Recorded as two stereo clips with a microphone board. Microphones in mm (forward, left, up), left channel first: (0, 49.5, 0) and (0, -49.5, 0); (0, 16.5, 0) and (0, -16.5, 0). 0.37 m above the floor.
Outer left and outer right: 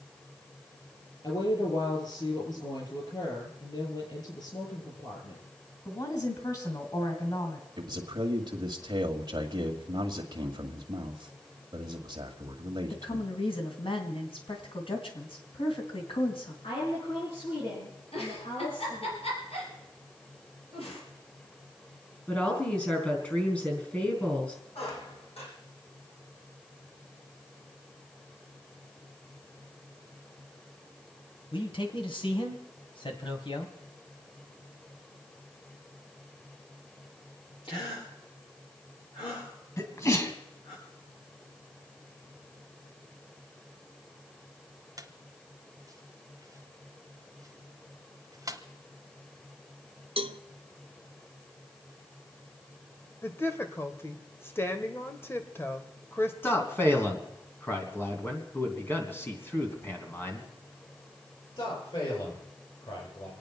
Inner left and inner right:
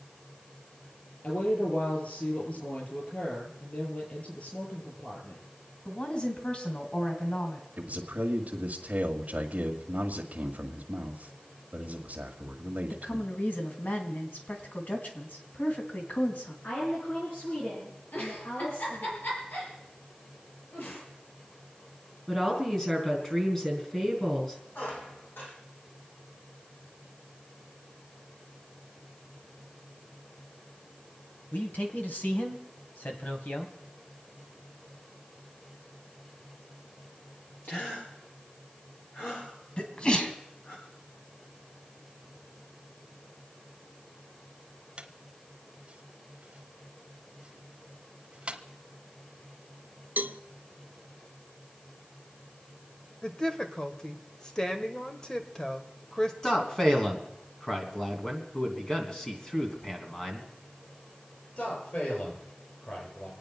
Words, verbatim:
I waited a while to see what was going to occur, and then went into the smoking compartment. But what is impersonal or economic? It was a prelude to this tale which I give, not as it came from his mouth, but as it was afterward related. The common reason of men and its practical judgments perfectly coincide. I am the Queen of Sweden, and the palace of the... But all these are but dreams and fables. Will you take me to see him? Said Pinocchio. The difficulty, standing on tiptoe, Chris... Stop, Phelan, cried Gladwin, who had begun to see through the pantomime. Stop, Phelan, cried Gladwin.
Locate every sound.
1.2 s a woman speaking: 45° left (ahead or behind), 8.5 m
5.8 s a woman speaking: 40° left (ahead or behind), 3 m
7.8 s a man speaking: 45° right (ahead or behind), 1.7 m
12.9 s a woman speaking: 65° left (ahead or behind), 3 m
16.6 s a woman speaking: 70° left (ahead or behind), 6 m
18.1 s a giggle: 80° left, 5.5 m
22.3 s a woman speaking: 15° left (ahead or behind), 4.5 m
24.8 s a squeak: 85° left, 4.5 m
31.5 s a man speaking: 60° left (ahead or behind), 2.5 m
37.6 s a gasp: 60° left (ahead or behind), 8 m
39.8 s a sneeze: 35° left (ahead or behind), 3 m
45.0 s a squeak: 40° right (ahead or behind), 1.0 m
50.2 s a cowbell: 80° right, 0.5 m
53.2 s a woman speaking: 25° left (ahead or behind), 1.5 m
56.4 s a man speaking: 25° left (ahead or behind), 3 m
61.6 s a man speaking: 60° left (ahead or behind), 9.5 m